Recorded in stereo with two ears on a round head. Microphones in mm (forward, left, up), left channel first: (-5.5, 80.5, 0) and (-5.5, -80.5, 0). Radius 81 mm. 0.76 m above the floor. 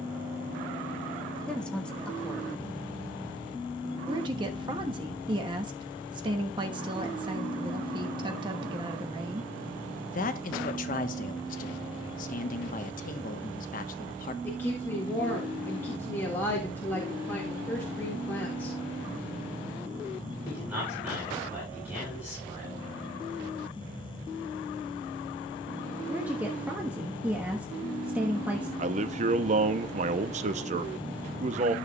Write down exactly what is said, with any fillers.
This one's awkward. Where'd you get Phronsie? He asked, standing quite still outside with the little feet tucked up to get out of the rain. That is what Trysdale was doing, standing by a table in his bachelor apartment. It keeps me warm and keeps me alive until I can find the first green plants. He did not deny it, but began to smile. Where'd you get Phronsie? He asked, standing quite still. I live here alone with my old sister, who is all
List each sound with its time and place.
1.5 s a woman speaking: 5° left (ahead or behind), 1.1 m
4.1 s a woman speaking: 25° right (ahead or behind), 1.0 m
10.1 s a man speaking: 50° left (ahead or behind), 1.1 m
14.4 s a woman speaking: 15° left (ahead or behind), 1.9 m
20.4 s a man speaking: 5° right (ahead or behind), 6.5 m
26.1 s a woman speaking: 10° right (ahead or behind), 1.1 m
28.8 s a man speaking: 40° right (ahead or behind), 0.7 m